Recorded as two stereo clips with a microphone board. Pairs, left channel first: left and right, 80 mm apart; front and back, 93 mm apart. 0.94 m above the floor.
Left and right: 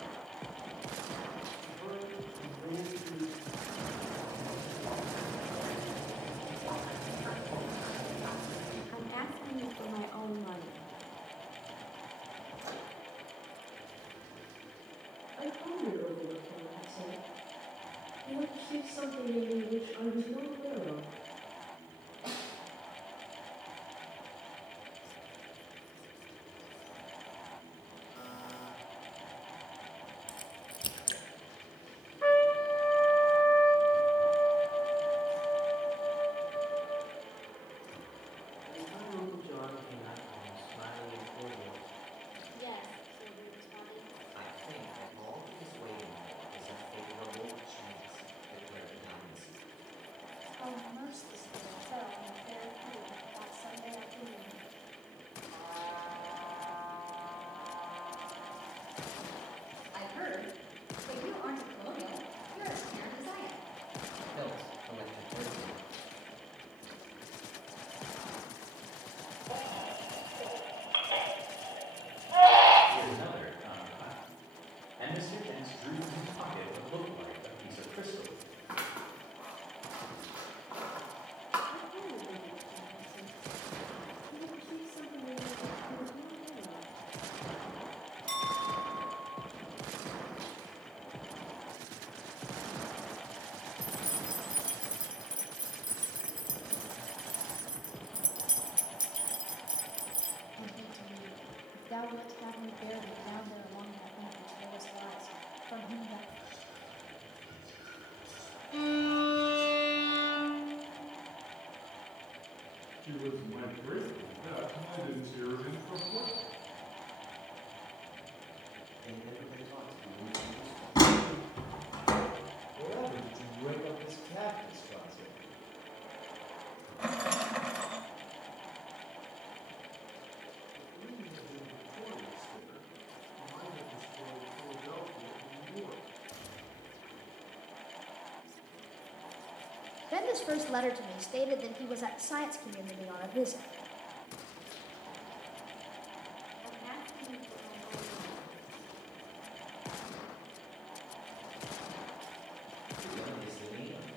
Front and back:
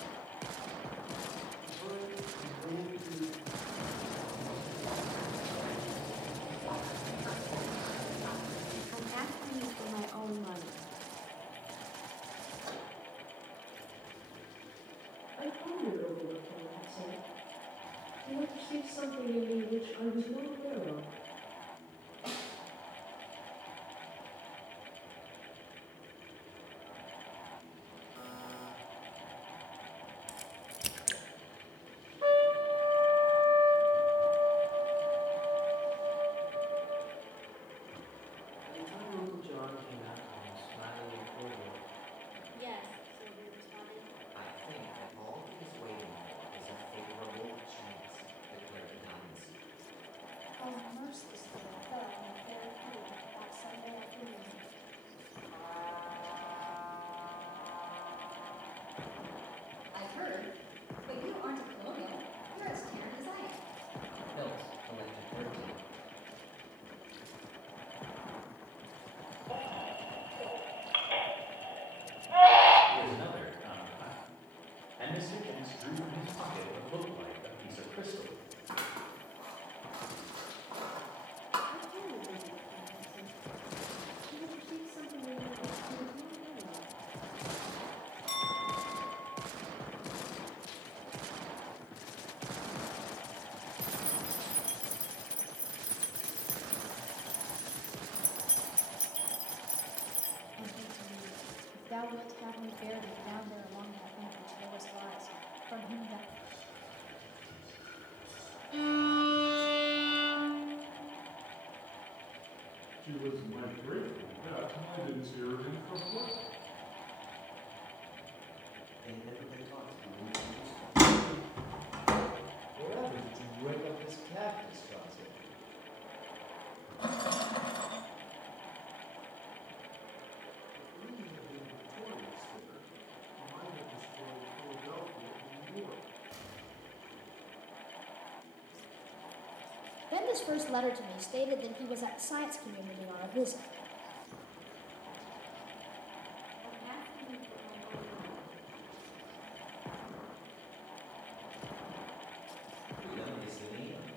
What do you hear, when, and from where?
1.6 s a man speaking: 135° right, 3.5 m
3.8 s boiling: 35° right, 5 m
8.9 s a woman speaking: 135° left, 0.9 m
12.6 s a microwave: 135° right, 1.2 m
15.4 s a woman speaking: 55° right, 3.5 m
22.2 s a snare drum: 80° right, 5.5 m
28.1 s a buzzer: 165° right, 2.5 m
30.3 s a crack: 95° left, 0.6 m
32.2 s a trumpet: 170° left, 0.8 m
38.7 s a man speaking: 165° left, 3.5 m
42.5 s a woman speaking: 125° left, 2 m
44.3 s a man speaking: 65° right, 4 m
50.6 s a woman speaking: 40° right, 2 m
55.5 s a trumpet: 75° right, 4.5 m
59.9 s a woman speaking: 170° right, 2.5 m
64.3 s a man speaking: 55° right, 3.5 m
69.5 s a baby crying: 115° right, 1.8 m
72.9 s a man speaking: 90° right, 3.5 m
78.7 s scissors: 160° right, 1.9 m
81.7 s a woman speaking: 120° left, 1.8 m
88.3 s a clink: 80° right, 4.5 m
93.8 s keys jangling: 105° right, 0.6 m
100.6 s a woman speaking: 130° left, 1.5 m
106.3 s whispering: 65° right, 4 m
108.7 s a violin: 165° left, 4.5 m
113.0 s a man speaking: 45° right, 5 m
116.0 s an alarm clock: 55° right, 6.5 m
119.0 s a man speaking: 60° right, 6 m
120.3 s a door slam: 125° left, 1.6 m
122.8 s a man speaking: 130° left, 3.5 m
127.0 s a rattle: 10° right, 0.7 m
130.8 s a man speaking: 140° left, 4.5 m
136.3 s an explosion: 135° left, 1.4 m
140.1 s a woman speaking: 170° right, 1.1 m
146.6 s a woman speaking: 165° left, 3 m
153.0 s a man speaking: 60° right, 5 m